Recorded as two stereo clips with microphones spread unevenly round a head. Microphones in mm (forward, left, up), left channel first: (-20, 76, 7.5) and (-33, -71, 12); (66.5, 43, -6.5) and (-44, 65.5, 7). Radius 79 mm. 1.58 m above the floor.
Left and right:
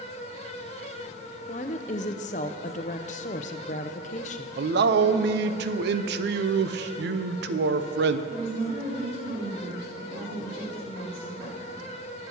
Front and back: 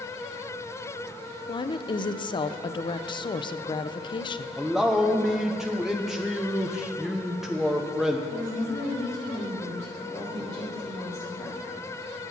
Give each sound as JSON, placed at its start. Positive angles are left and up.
{"t": 1.5, "sound": "a woman speaking", "azimuth_deg": 40, "distance_m": 0.6}
{"t": 4.6, "sound": "a man speaking", "azimuth_deg": -105, "distance_m": 0.6}
{"t": 8.3, "sound": "a woman speaking", "azimuth_deg": -65, "distance_m": 3.5}